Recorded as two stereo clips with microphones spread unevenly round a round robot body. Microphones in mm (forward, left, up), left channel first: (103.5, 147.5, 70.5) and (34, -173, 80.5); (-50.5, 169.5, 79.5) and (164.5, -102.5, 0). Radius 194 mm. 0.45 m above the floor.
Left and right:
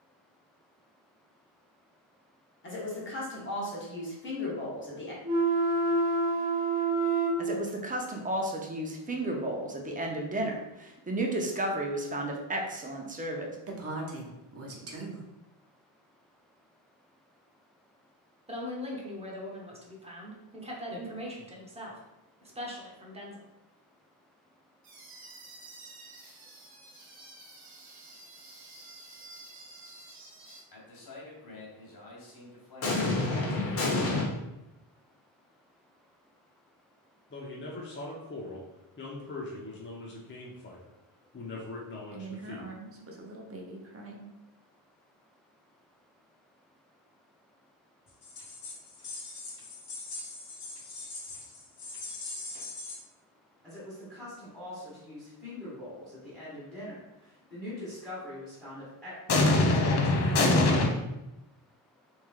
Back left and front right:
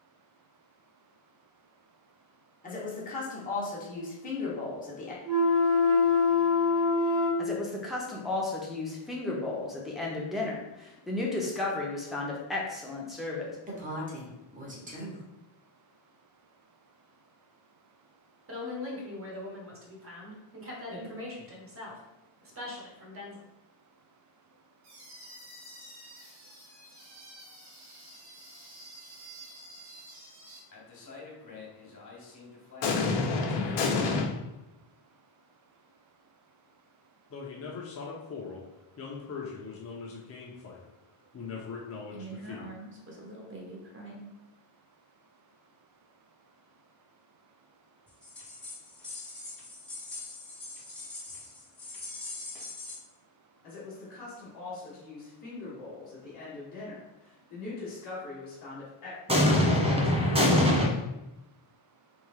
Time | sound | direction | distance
2.6 | a woman speaking | 55° left | 1.6 m
5.2 | a flute | 65° right | 1.8 m
7.4 | a woman speaking | 95° right | 0.7 m
13.7 | a woman speaking | 85° right | 1.1 m
18.5 | a woman speaking | 35° right | 1.4 m
24.8 | a squeak | 45° right | 1.2 m
30.7 | a man speaking | 85° left | 1.8 m
32.8 | an explosion | 125° left | 0.9 m
37.3 | a man speaking | 85° left | 0.8 m
42.1 | a woman speaking | 70° right | 1.0 m
48.1 | a bell | 40° left | 1.5 m
53.6 | a woman speaking | 165° left | 1.7 m
59.3 | an explosion | 25° left | 0.7 m